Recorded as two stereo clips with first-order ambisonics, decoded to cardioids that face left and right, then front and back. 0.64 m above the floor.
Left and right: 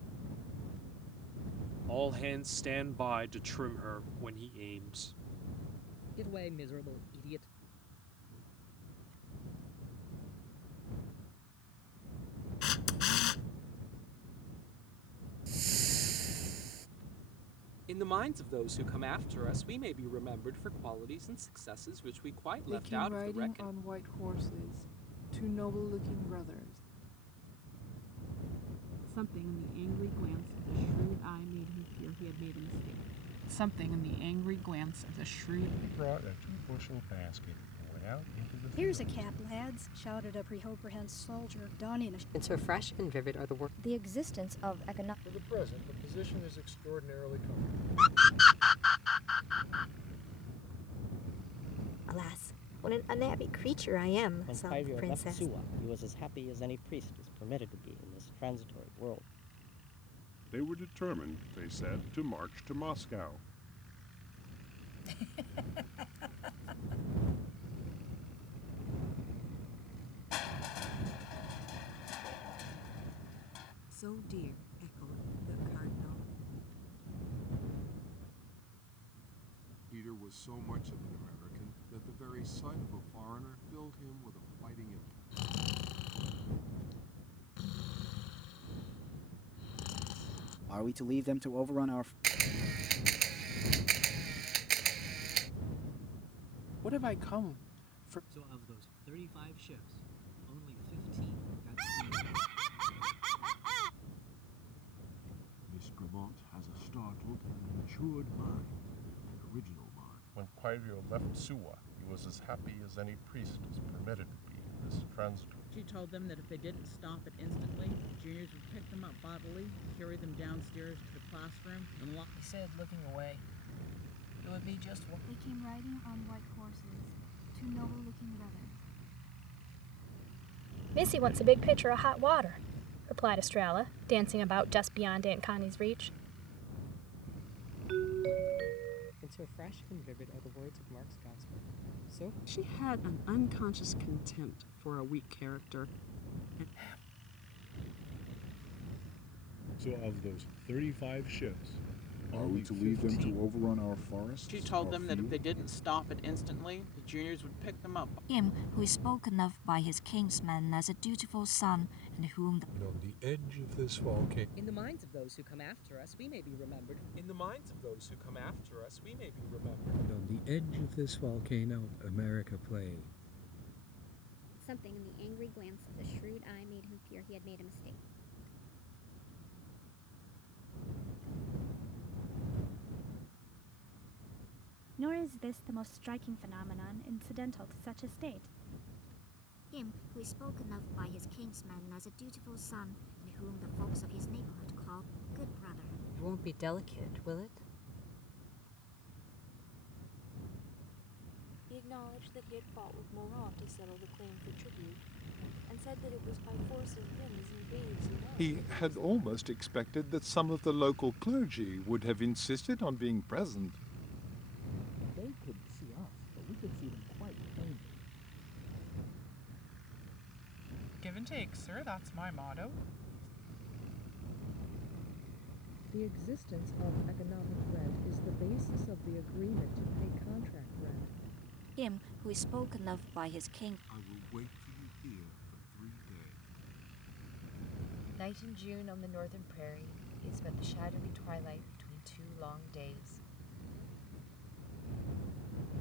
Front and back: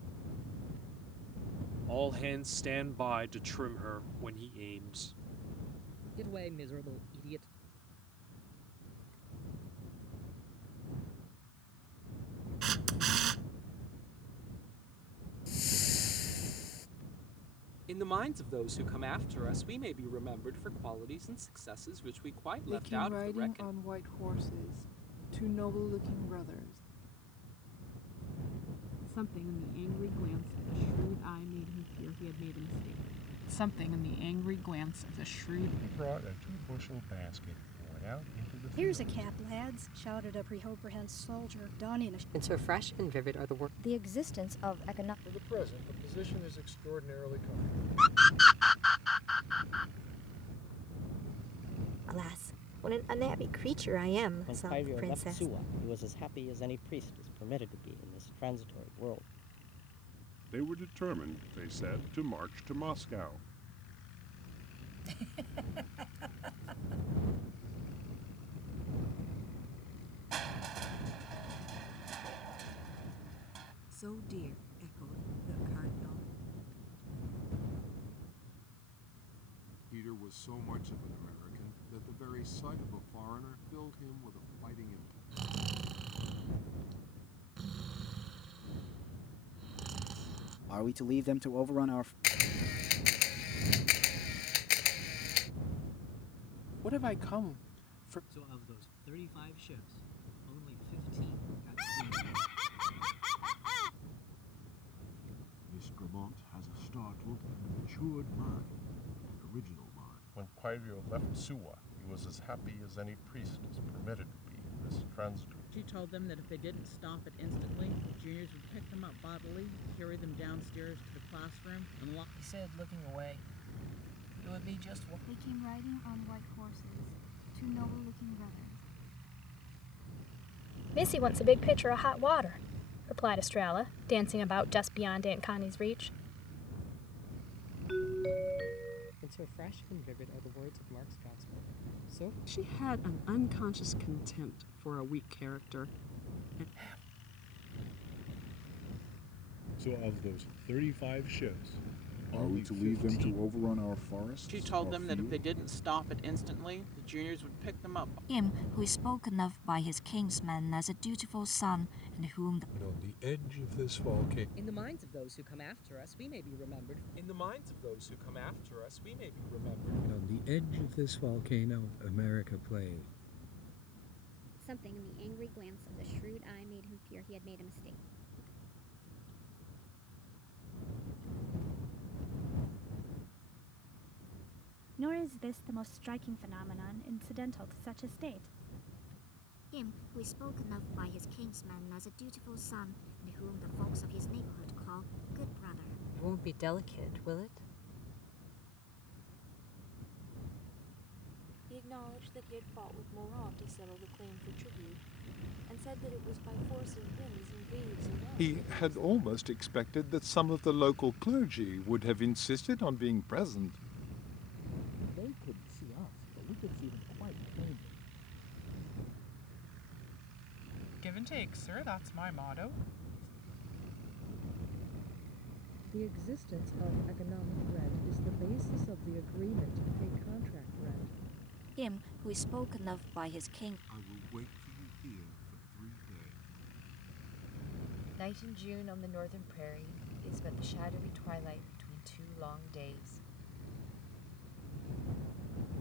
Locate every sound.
1.9 s a man speaking: 140° right
6.2 s a man speaking: 125° left
12.6 s a camera shutter: 125° left
15.5 s a whoosh: 45° right
17.9 s a man speaking: 120° right
22.7 s a woman speaking: 30° left
29.0 s a woman speaking: 55° right
33.4 s a woman speaking: 55° right
35.8 s a man speaking: 100° left
38.8 s a woman speaking: 150° left
42.3 s a man speaking: 145° left
43.8 s a woman speaking: straight ahead
45.2 s a man speaking: 55° left
48.0 s a scream: 65° left
52.1 s a woman speaking: 125° left
54.5 s a man speaking: 40° left
60.5 s a man speaking: 155° left
65.0 s a giggle: 110° left
70.3 s crushing: 125° left
73.9 s a woman speaking: 80° left
79.9 s a man speaking: 15° right
85.3 s snoring: 115° left
90.7 s a man speaking: straight ahead
92.2 s a camera shutter: 30° right
96.8 s a woman speaking: 50° left
98.3 s a man speaking: 30° right
101.8 s laughter: 50° right
105.7 s a man speaking: 55° left
110.3 s a man speaking: 80° right
115.7 s a woman speaking: 30° left
122.3 s a man speaking: 115° left
125.3 s a woman speaking: 15° left
130.9 s a woman speaking: 60° right
137.9 s a doorbell: 95° right
139.2 s a man speaking: 25° left
142.5 s a woman speaking: 60° left
146.8 s whispering: 105° left
149.8 s a man speaking: 25° left
152.3 s a man speaking: 70° left
154.5 s a woman speaking: 125° left
158.3 s a woman speaking: 75° left
162.8 s a man speaking: 55° right
164.6 s a man speaking: 75° left
167.2 s a man speaking: 40° left
170.0 s a man speaking: 30° left
174.6 s a woman speaking: 110° left
185.0 s a woman speaking: 135° right
189.7 s a woman speaking: 20° left
196.2 s a woman speaking: 25° left
201.7 s a woman speaking: 105° left
208.4 s a man speaking: 5° left
215.2 s a man speaking: 20° left
221.0 s a woman speaking: 10° left
225.9 s a woman speaking: 125° left
231.8 s a woman speaking: 110° right
233.9 s a man speaking: 110° left
238.2 s a woman speaking: 45° left